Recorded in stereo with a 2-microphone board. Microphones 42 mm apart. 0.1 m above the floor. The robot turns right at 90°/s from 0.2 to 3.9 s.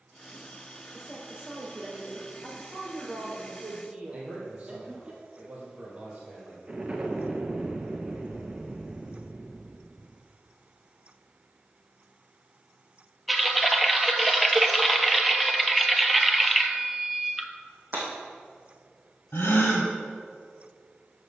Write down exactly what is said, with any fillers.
It's like it's not a good idea, like, I thought we were on a good They deal, heard from and who ca someone. It wasn't for a month's family.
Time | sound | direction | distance
0.9 | a woman speaking | 145° left | 3.5 m
2.4 | a woman speaking | 165° right | 3 m
4.1 | a man speaking | 30° right (ahead or behind) | 3.5 m
6.7 | an explosion | 25° right (ahead or behind) | 1.0 m
13.3 | typing on a keyboard | centre (ahead or behind) | 0.6 m
17.9 | breaking glass | 50° right (ahead or behind) | 3.5 m
19.3 | a gasp | 60° left (ahead or behind) | 1.7 m